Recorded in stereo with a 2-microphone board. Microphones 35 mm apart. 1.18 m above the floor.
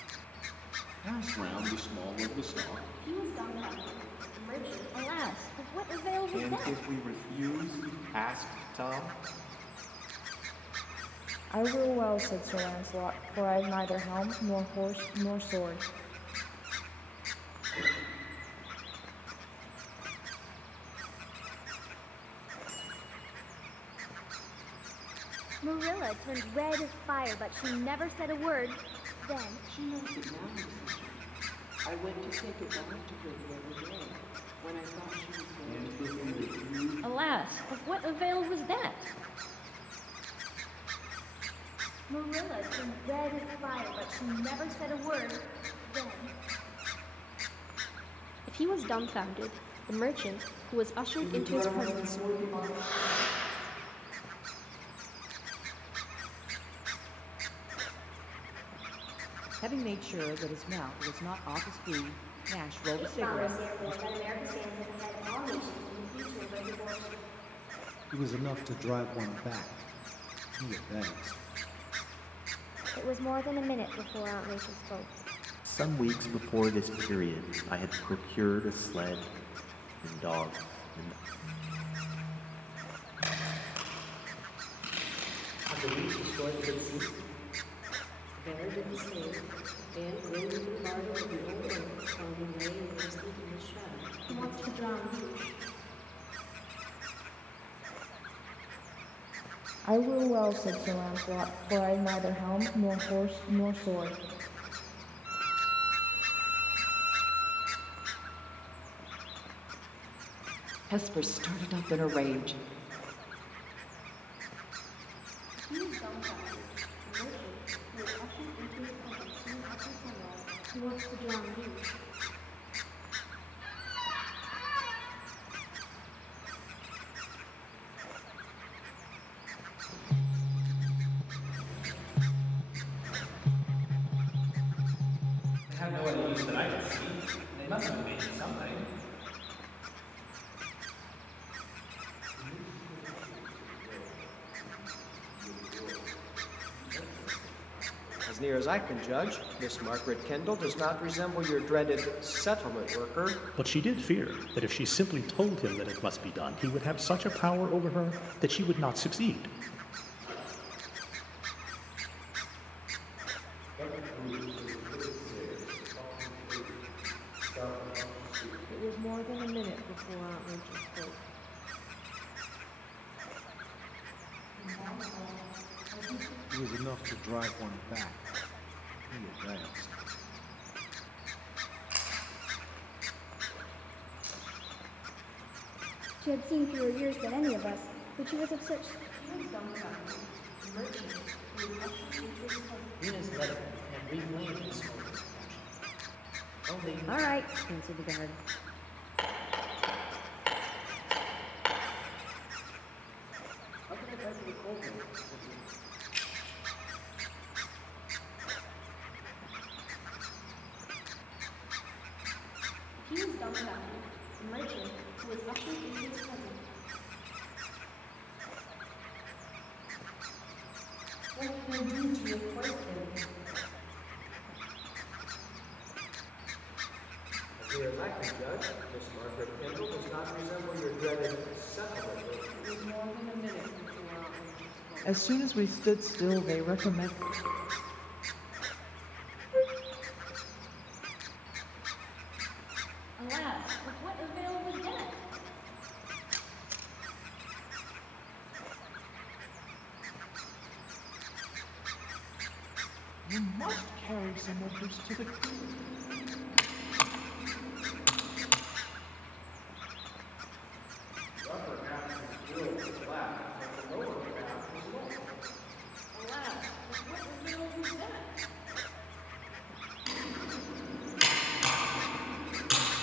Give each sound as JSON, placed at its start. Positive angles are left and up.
{"t": 1.0, "sound": "a man speaking", "side_deg": -20, "distance_m": 1.7}
{"t": 2.9, "sound": "a woman speaking", "side_deg": -50, "distance_m": 4.5}
{"t": 4.9, "sound": "a woman speaking", "side_deg": 65, "distance_m": 0.8}
{"t": 6.3, "sound": "a man speaking", "side_deg": -45, "distance_m": 1.8}
{"t": 11.5, "sound": "a woman speaking", "side_deg": 70, "distance_m": 0.9}
{"t": 17.7, "sound": "a guitar", "side_deg": 0, "distance_m": 2.0}
{"t": 22.7, "sound": "a bicycle bell", "side_deg": 15, "distance_m": 8.5}
{"t": 25.6, "sound": "a woman speaking", "side_deg": -45, "distance_m": 0.5}
{"t": 29.7, "sound": "a woman speaking", "side_deg": -25, "distance_m": 2.5}
{"t": 35.7, "sound": "a man speaking", "side_deg": 40, "distance_m": 1.9}
{"t": 37.0, "sound": "a woman speaking", "side_deg": -50, "distance_m": 0.7}
{"t": 42.1, "sound": "a woman speaking", "side_deg": -20, "distance_m": 2.0}
{"t": 48.5, "sound": "a woman speaking", "side_deg": 20, "distance_m": 0.5}
{"t": 51.2, "sound": "a woman speaking", "side_deg": -45, "distance_m": 9.0}
{"t": 52.7, "sound": "tearing paper", "side_deg": 50, "distance_m": 5.5}
{"t": 59.6, "sound": "a man speaking", "side_deg": -25, "distance_m": 0.6}
{"t": 63.0, "sound": "a woman speaking", "side_deg": -55, "distance_m": 3.5}
{"t": 68.1, "sound": "a man speaking", "side_deg": -10, "distance_m": 0.8}
{"t": 73.0, "sound": "a woman speaking", "side_deg": 80, "distance_m": 0.6}
{"t": 75.7, "sound": "a man speaking", "side_deg": 55, "distance_m": 1.0}
{"t": 81.2, "sound": "a phone buzzing", "side_deg": 15, "distance_m": 1.3}
{"t": 83.2, "sound": "a crack", "side_deg": -85, "distance_m": 7.5}
{"t": 85.7, "sound": "a man speaking", "side_deg": -50, "distance_m": 3.5}
{"t": 88.4, "sound": "a woman speaking", "side_deg": 10, "distance_m": 3.0}
{"t": 94.3, "sound": "a woman speaking", "side_deg": 65, "distance_m": 2.0}
{"t": 99.8, "sound": "a woman speaking", "side_deg": -60, "distance_m": 0.8}
{"t": 105.2, "sound": "a violin", "side_deg": -60, "distance_m": 1.6}
{"t": 110.9, "sound": "a woman speaking", "side_deg": -35, "distance_m": 1.2}
{"t": 115.6, "sound": "a woman speaking", "side_deg": -80, "distance_m": 2.0}
{"t": 120.7, "sound": "a woman speaking", "side_deg": 40, "distance_m": 1.5}
{"t": 123.6, "sound": "a squeak", "side_deg": 25, "distance_m": 1.0}
{"t": 129.9, "sound": "a phone buzzing", "side_deg": -40, "distance_m": 0.6}
{"t": 135.7, "sound": "a man speaking", "side_deg": -80, "distance_m": 6.0}
{"t": 142.4, "sound": "a man speaking", "side_deg": -80, "distance_m": 4.0}
{"t": 148.3, "sound": "a man speaking", "side_deg": -10, "distance_m": 1.1}
{"t": 153.6, "sound": "a man speaking", "side_deg": 10, "distance_m": 0.6}
{"t": 160.2, "sound": "a microwave", "side_deg": -85, "distance_m": 9.5}
{"t": 163.8, "sound": "a man speaking", "side_deg": 5, "distance_m": 6.0}
{"t": 168.7, "sound": "a woman speaking", "side_deg": 40, "distance_m": 0.7}
{"t": 174.5, "sound": "a woman speaking", "side_deg": -70, "distance_m": 7.5}
{"t": 176.5, "sound": "a man speaking", "side_deg": -40, "distance_m": 0.9}
{"t": 181.9, "sound": "chewing", "side_deg": -50, "distance_m": 2.0}
{"t": 186.2, "sound": "a woman speaking", "side_deg": -45, "distance_m": 0.7}
{"t": 189.1, "sound": "a woman speaking", "side_deg": 45, "distance_m": 5.5}
{"t": 193.0, "sound": "a man speaking", "side_deg": 15, "distance_m": 3.5}
{"t": 197.1, "sound": "a woman speaking", "side_deg": 70, "distance_m": 0.5}
{"t": 199.2, "sound": "hammering", "side_deg": 30, "distance_m": 3.5}
{"t": 203.9, "sound": "a man speaking", "side_deg": 60, "distance_m": 2.5}
{"t": 206.1, "sound": "keys jangling", "side_deg": 30, "distance_m": 2.0}
{"t": 213.0, "sound": "a woman speaking", "side_deg": 40, "distance_m": 3.0}
{"t": 215.6, "sound": "a finger snap", "side_deg": 80, "distance_m": 2.5}
{"t": 221.3, "sound": "a woman speaking", "side_deg": -10, "distance_m": 5.0}
{"t": 227.6, "sound": "a man speaking", "side_deg": 80, "distance_m": 4.0}
{"t": 232.5, "sound": "a woman speaking", "side_deg": -20, "distance_m": 2.5}
{"t": 235.1, "sound": "a woman speaking", "side_deg": 85, "distance_m": 0.9}
{"t": 237.2, "sound": "frying", "side_deg": 25, "distance_m": 4.5}
{"t": 239.5, "sound": "a flute", "side_deg": 10, "distance_m": 0.6}
{"t": 243.2, "sound": "a woman speaking", "side_deg": -55, "distance_m": 2.5}
{"t": 246.3, "sound": "a camera shutter", "side_deg": -70, "distance_m": 0.5}
{"t": 253.2, "sound": "a man speaking", "side_deg": 40, "distance_m": 1.3}
{"t": 255.4, "sound": "typing on a keyboard", "side_deg": 50, "distance_m": 0.6}
{"t": 261.4, "sound": "a man speaking", "side_deg": 35, "distance_m": 4.5}
{"t": 266.1, "sound": "a woman speaking", "side_deg": 60, "distance_m": 4.0}
{"t": 270.1, "sound": "typing on a keyboard", "side_deg": -10, "distance_m": 8.0}